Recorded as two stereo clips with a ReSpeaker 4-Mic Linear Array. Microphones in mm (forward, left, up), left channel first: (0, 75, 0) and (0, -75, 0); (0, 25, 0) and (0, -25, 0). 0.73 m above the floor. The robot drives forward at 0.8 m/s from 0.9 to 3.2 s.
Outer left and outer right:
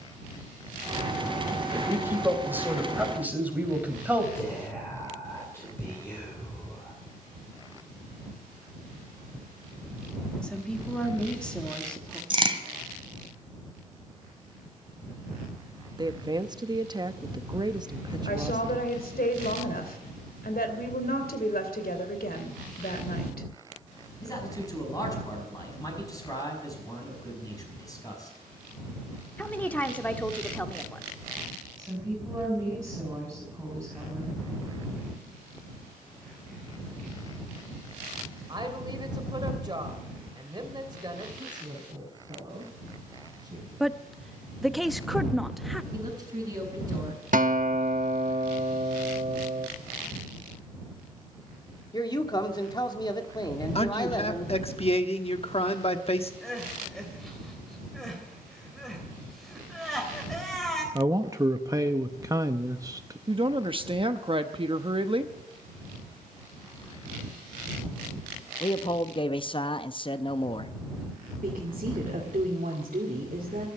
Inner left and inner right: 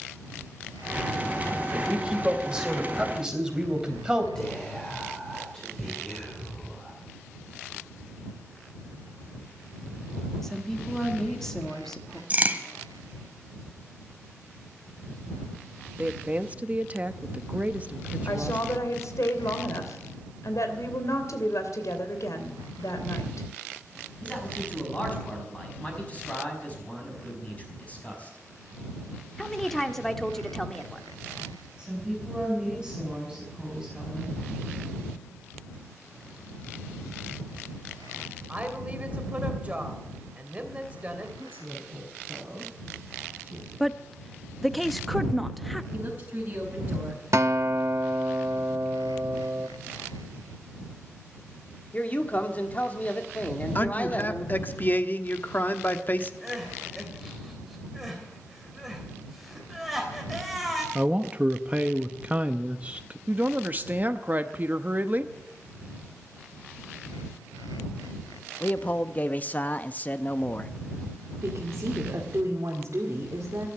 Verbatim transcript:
If we keep up this sort of practices, we will compel Dare to be you. Some people are made so, I suppose. They advanced to the attack with the greatest impetuosity. I saw that I had stayed long enough, and that we were not to be left together again that night. His attitude to a large part of life might be described as one of good-natured disgust. How many times have I told you to tell me at once? Some people are made so, I suppose, Helen. I believe it's a put-up job, and them that's done it, little fellow. But the case could not happen. He looked through the open door. Here you comes and tells me of it plain, and aren't you half expiating your crime by facing... I want to repay with kindness. You don't understand, cried Peter hurriedly. Leopold gave a sigh and said no more. The conceit of doing one's duty is that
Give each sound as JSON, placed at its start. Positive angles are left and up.
{"t": 1.7, "sound": "a man speaking", "side_deg": -15, "distance_m": 2.5}
{"t": 4.3, "sound": "whispering", "side_deg": 15, "distance_m": 3.5}
{"t": 10.4, "sound": "a woman speaking", "side_deg": 5, "distance_m": 1.7}
{"t": 12.3, "sound": "a crack", "side_deg": -35, "distance_m": 1.6}
{"t": 16.0, "sound": "a woman speaking", "side_deg": -25, "distance_m": 0.7}
{"t": 18.2, "sound": "a woman speaking", "side_deg": 75, "distance_m": 2.5}
{"t": 24.2, "sound": "a man speaking", "side_deg": 25, "distance_m": 5.0}
{"t": 29.4, "sound": "a woman speaking", "side_deg": 10, "distance_m": 1.5}
{"t": 31.8, "sound": "a woman speaking", "side_deg": -15, "distance_m": 5.0}
{"t": 38.5, "sound": "a woman speaking", "side_deg": -30, "distance_m": 2.5}
{"t": 41.4, "sound": "a woman speaking", "side_deg": -30, "distance_m": 5.0}
{"t": 43.8, "sound": "a woman speaking", "side_deg": 0, "distance_m": 0.5}
{"t": 45.9, "sound": "a woman speaking", "side_deg": -30, "distance_m": 4.5}
{"t": 47.3, "sound": "a guitar", "side_deg": -60, "distance_m": 0.9}
{"t": 51.9, "sound": "a man speaking", "side_deg": 25, "distance_m": 1.6}
{"t": 53.8, "sound": "a man speaking", "side_deg": 40, "distance_m": 1.1}
{"t": 56.4, "sound": "crying", "side_deg": 0, "distance_m": 3.5}
{"t": 61.0, "sound": "a man speaking", "side_deg": -25, "distance_m": 0.7}
{"t": 63.3, "sound": "a man speaking", "side_deg": -35, "distance_m": 0.8}
{"t": 68.6, "sound": "a man speaking", "side_deg": 35, "distance_m": 0.5}
{"t": 71.4, "sound": "a woman speaking", "side_deg": -60, "distance_m": 2.5}